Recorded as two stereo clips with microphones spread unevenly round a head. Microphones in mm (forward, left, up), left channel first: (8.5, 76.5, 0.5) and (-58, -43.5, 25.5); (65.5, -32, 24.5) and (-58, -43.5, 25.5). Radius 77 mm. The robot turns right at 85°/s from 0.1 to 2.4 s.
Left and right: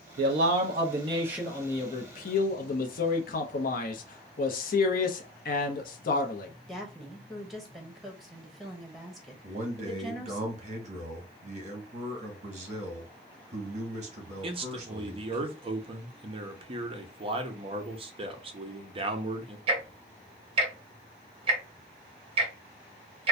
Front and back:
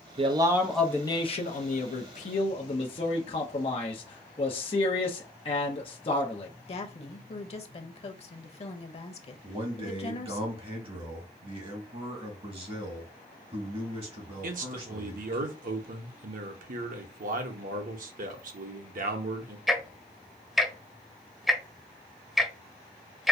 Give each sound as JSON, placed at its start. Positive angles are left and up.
{"t": 0.2, "sound": "a man speaking", "azimuth_deg": -135, "distance_m": 0.8}
{"t": 6.7, "sound": "a woman speaking", "azimuth_deg": -25, "distance_m": 0.8}
{"t": 9.4, "sound": "a man speaking", "azimuth_deg": -155, "distance_m": 1.4}
{"t": 14.4, "sound": "a man speaking", "azimuth_deg": -175, "distance_m": 0.9}
{"t": 19.7, "sound": "ticking", "azimuth_deg": -85, "distance_m": 0.7}